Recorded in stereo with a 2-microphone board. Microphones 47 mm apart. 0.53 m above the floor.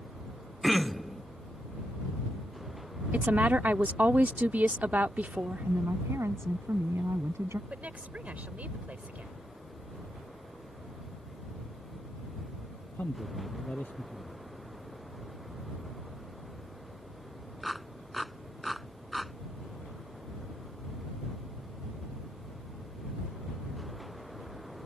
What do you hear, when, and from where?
0.6 s throat clearing: 5° left (ahead or behind)
3.1 s a woman speaking: 40° right (ahead or behind)
5.6 s a woman speaking: 80° right
7.7 s a woman speaking: 30° right (ahead or behind)
12.9 s a man speaking: 40° left (ahead or behind)
17.6 s a clap: 5° left (ahead or behind)